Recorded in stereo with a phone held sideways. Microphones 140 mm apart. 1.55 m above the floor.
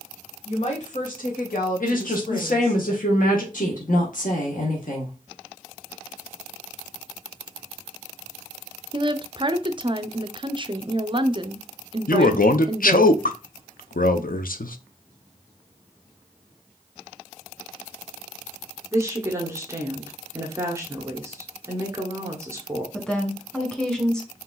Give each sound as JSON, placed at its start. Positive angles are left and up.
{"t": 0.5, "sound": "a woman speaking", "side_deg": 45, "distance_m": 2.0}
{"t": 1.8, "sound": "a woman speaking", "side_deg": 80, "distance_m": 1.3}
{"t": 3.5, "sound": "a woman speaking", "side_deg": 70, "distance_m": 1.3}
{"t": 8.9, "sound": "a woman speaking", "side_deg": -35, "distance_m": 0.6}
{"t": 12.1, "sound": "a man speaking", "side_deg": 80, "distance_m": 0.6}
{"t": 18.9, "sound": "a woman speaking", "side_deg": -20, "distance_m": 0.9}
{"t": 22.9, "sound": "a woman speaking", "side_deg": 5, "distance_m": 1.3}